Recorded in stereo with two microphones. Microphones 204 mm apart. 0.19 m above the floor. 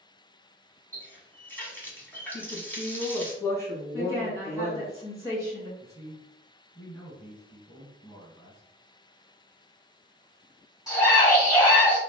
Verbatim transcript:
He could feel a flush of warm Again, I had blood. that sensation of You see, we know these people, more or less.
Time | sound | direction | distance
0.9 | a running tap | 10° left (ahead or behind) | 0.8 m
2.3 | a woman speaking | 15° left (ahead or behind) | 1.6 m
3.9 | a woman speaking | 15° left (ahead or behind) | 1.9 m
5.8 | a man speaking | 15° left (ahead or behind) | 1.4 m
10.9 | a scream | 15° left (ahead or behind) | 1.9 m